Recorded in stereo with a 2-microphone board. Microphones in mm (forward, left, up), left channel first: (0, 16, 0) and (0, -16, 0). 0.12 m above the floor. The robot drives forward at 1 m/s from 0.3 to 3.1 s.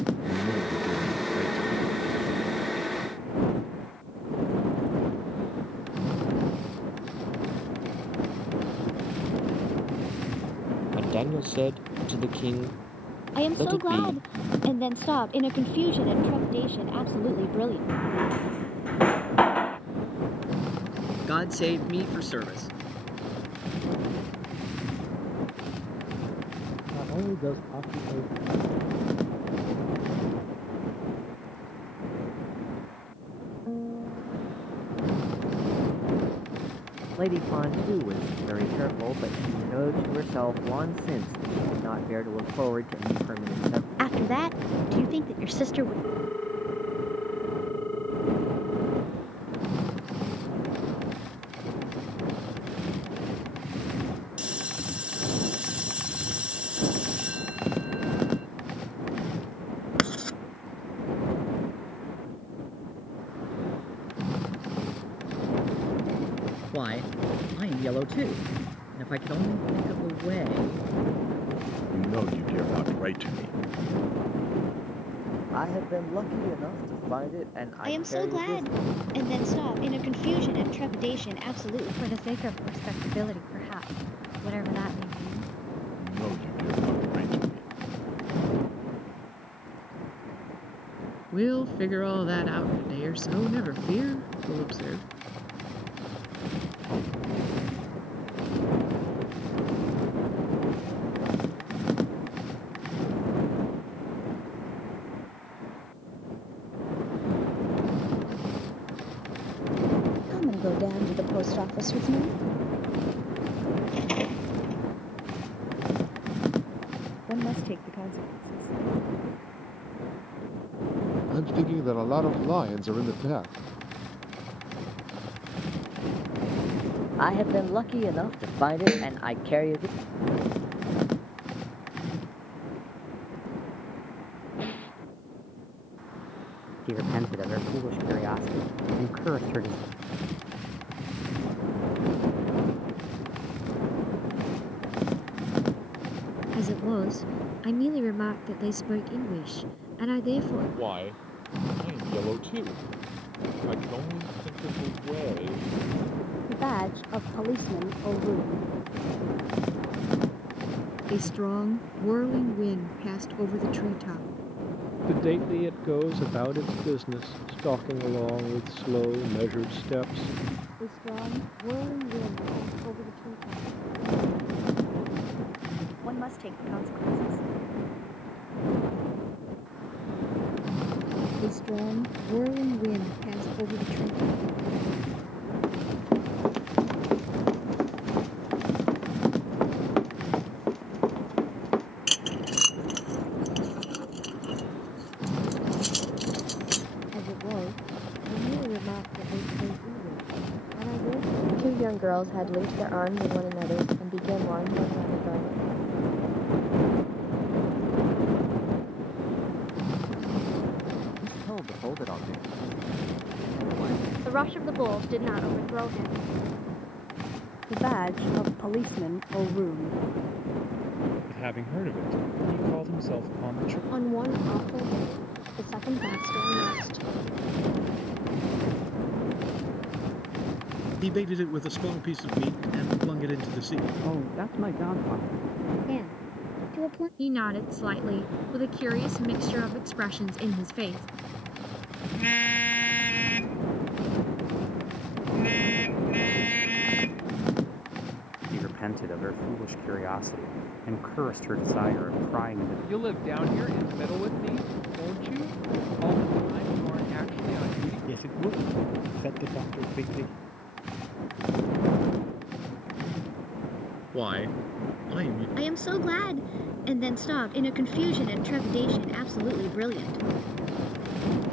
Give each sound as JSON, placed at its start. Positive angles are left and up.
{"t": 0.3, "sound": "a man speaking", "side_deg": 5}
{"t": 10.9, "sound": "a man speaking", "side_deg": -45}
{"t": 13.3, "sound": "a woman speaking", "side_deg": 65}
{"t": 17.9, "sound": "a drawer", "side_deg": 40}
{"t": 21.3, "sound": "a man speaking", "side_deg": 0}
{"t": 26.9, "sound": "a man speaking", "side_deg": 60}
{"t": 33.7, "sound": "a guitar", "side_deg": -10}
{"t": 37.2, "sound": "a man speaking", "side_deg": -40}
{"t": 44.0, "sound": "a woman speaking", "side_deg": -5}
{"t": 46.0, "sound": "a ringtone", "side_deg": 65}
{"t": 54.4, "sound": "a bell", "side_deg": -40}
{"t": 60.0, "sound": "writing", "side_deg": 30}
{"t": 66.7, "sound": "a man speaking", "side_deg": 35}
{"t": 71.9, "sound": "a man speaking", "side_deg": 25}
{"t": 75.5, "sound": "a man speaking", "side_deg": -25}
{"t": 77.8, "sound": "a woman speaking", "side_deg": 15}
{"t": 82.0, "sound": "a woman speaking", "side_deg": 10}
{"t": 86.0, "sound": "a man speaking", "side_deg": 20}
{"t": 91.3, "sound": "a woman speaking", "side_deg": 25}
{"t": 96.9, "sound": "an explosion", "side_deg": 25}
{"t": 110.3, "sound": "a woman speaking", "side_deg": 20}
{"t": 113.9, "sound": "a rattle", "side_deg": 35}
{"t": 117.3, "sound": "a woman speaking", "side_deg": 60}
{"t": 121.3, "sound": "a man speaking", "side_deg": -15}
{"t": 127.2, "sound": "a man speaking", "side_deg": 25}
{"t": 128.9, "sound": "a snare drum", "side_deg": -30}
{"t": 134.6, "sound": "a snare drum", "side_deg": 60}
{"t": 136.8, "sound": "a man speaking", "side_deg": -40}
{"t": 146.5, "sound": "a woman speaking", "side_deg": 10}
{"t": 150.8, "sound": "a man speaking", "side_deg": -45}
{"t": 156.5, "sound": "a woman speaking", "side_deg": 50}
{"t": 161.1, "sound": "a woman speaking", "side_deg": 20}
{"t": 165.1, "sound": "a man speaking", "side_deg": 5}
{"t": 170.8, "sound": "a woman speaking", "side_deg": -15}
{"t": 176.1, "sound": "a woman speaking", "side_deg": 15}
{"t": 181.4, "sound": "a woman speaking", "side_deg": -20}
{"t": 185.6, "sound": "running footsteps", "side_deg": -25}
{"t": 192.1, "sound": "cutlery clinking", "side_deg": -5}
{"t": 197.1, "sound": "a woman speaking", "side_deg": 60}
{"t": 201.5, "sound": "a woman speaking", "side_deg": -40}
{"t": 211.2, "sound": "a man speaking", "side_deg": 75}
{"t": 214.2, "sound": "a woman speaking", "side_deg": -35}
{"t": 217.7, "sound": "a woman speaking", "side_deg": 70}
{"t": 221.3, "sound": "a man speaking", "side_deg": 10}
{"t": 223.9, "sound": "a woman speaking", "side_deg": 45}
{"t": 226.0, "sound": "a scream", "side_deg": -45}
{"t": 231.0, "sound": "a man speaking", "side_deg": -5}
{"t": 234.0, "sound": "a man speaking", "side_deg": -35}
{"t": 235.9, "sound": "a woman speaking", "side_deg": -30}
{"t": 237.2, "sound": "a woman speaking", "side_deg": -25}
{"t": 242.2, "sound": "a car horn", "side_deg": 70}
{"t": 248.5, "sound": "a man speaking", "side_deg": 50}
{"t": 252.9, "sound": "a woman speaking", "side_deg": 25}
{"t": 258.1, "sound": "a man speaking", "side_deg": 60}
{"t": 264.1, "sound": "a man speaking", "side_deg": -30}
{"t": 265.6, "sound": "a woman speaking", "side_deg": 35}